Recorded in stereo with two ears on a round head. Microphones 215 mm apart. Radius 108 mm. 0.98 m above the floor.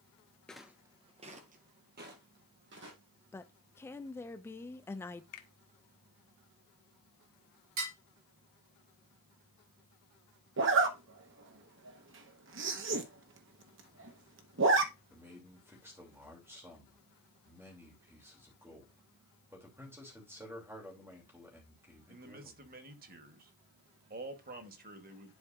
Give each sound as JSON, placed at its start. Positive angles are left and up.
{"t": 0.5, "sound": "footsteps", "side_deg": 5, "distance_m": 0.9}
{"t": 3.3, "sound": "a woman speaking", "side_deg": 10, "distance_m": 0.5}
{"t": 5.3, "sound": "a finger snap", "side_deg": 70, "distance_m": 1.3}
{"t": 7.8, "sound": "dishes clattering", "side_deg": -80, "distance_m": 5.0}
{"t": 10.6, "sound": "a zipper", "side_deg": -50, "distance_m": 0.9}
{"t": 15.1, "sound": "a man speaking", "side_deg": -10, "distance_m": 3.0}
{"t": 22.1, "sound": "a man speaking", "side_deg": -40, "distance_m": 1.1}